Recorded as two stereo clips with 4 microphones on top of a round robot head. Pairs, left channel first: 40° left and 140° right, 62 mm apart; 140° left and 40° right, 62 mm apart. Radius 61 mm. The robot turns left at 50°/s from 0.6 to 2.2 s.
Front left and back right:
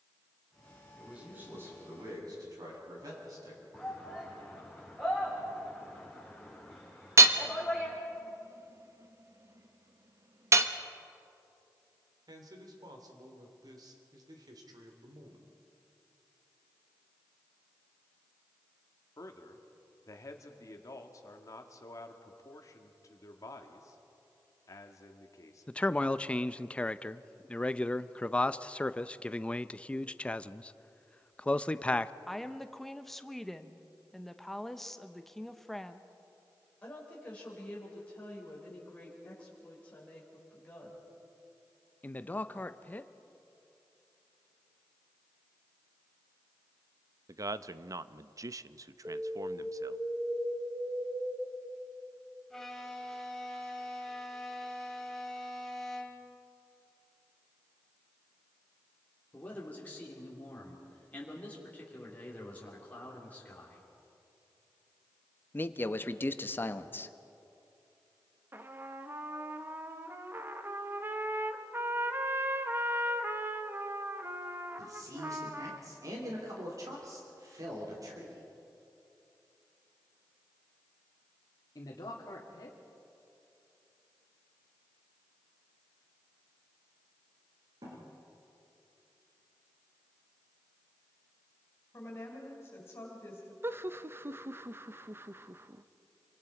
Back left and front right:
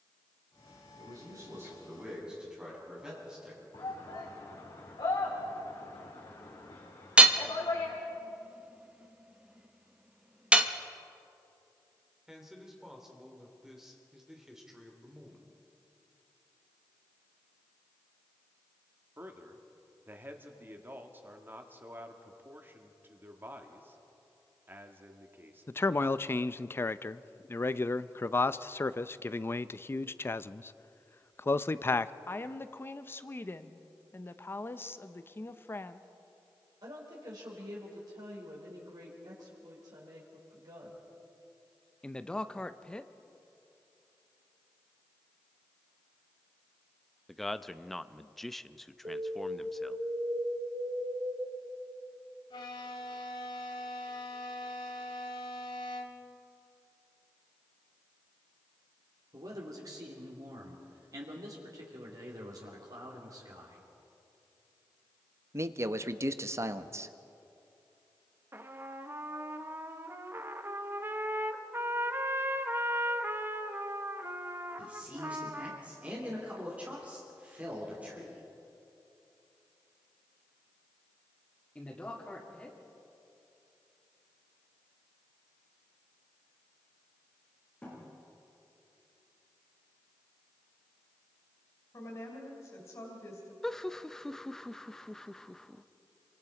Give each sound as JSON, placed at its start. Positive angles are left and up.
{"t": 1.0, "sound": "a man speaking", "azimuth_deg": -60, "distance_m": 8.0}
{"t": 3.7, "sound": "a shout", "azimuth_deg": 130, "distance_m": 2.5}
{"t": 7.2, "sound": "hammering", "azimuth_deg": -110, "distance_m": 1.0}
{"t": 12.3, "sound": "a man speaking", "azimuth_deg": -125, "distance_m": 3.0}
{"t": 19.2, "sound": "a man speaking", "azimuth_deg": 15, "distance_m": 2.0}
{"t": 25.7, "sound": "a man speaking", "azimuth_deg": 105, "distance_m": 0.6}
{"t": 32.3, "sound": "a woman speaking", "azimuth_deg": 125, "distance_m": 1.0}
{"t": 36.8, "sound": "a woman speaking", "azimuth_deg": -25, "distance_m": 4.5}
{"t": 42.0, "sound": "a man speaking", "azimuth_deg": 75, "distance_m": 0.7}
{"t": 47.3, "sound": "a man speaking", "azimuth_deg": -135, "distance_m": 0.6}
{"t": 49.0, "sound": "an alarm", "azimuth_deg": -80, "distance_m": 4.5}
{"t": 52.5, "sound": "a violin", "azimuth_deg": 125, "distance_m": 1.3}
{"t": 59.3, "sound": "a man speaking", "azimuth_deg": -20, "distance_m": 3.0}
{"t": 65.5, "sound": "a man speaking", "azimuth_deg": -10, "distance_m": 0.9}
{"t": 68.5, "sound": "a trumpet", "azimuth_deg": -90, "distance_m": 1.1}
{"t": 74.8, "sound": "a man speaking", "azimuth_deg": -110, "distance_m": 3.5}
{"t": 81.8, "sound": "a man speaking", "azimuth_deg": 65, "distance_m": 2.0}
{"t": 87.8, "sound": "a thud", "azimuth_deg": -150, "distance_m": 10.0}
{"t": 91.9, "sound": "a woman speaking", "azimuth_deg": 95, "distance_m": 3.5}
{"t": 93.6, "sound": "laughter", "azimuth_deg": -145, "distance_m": 0.8}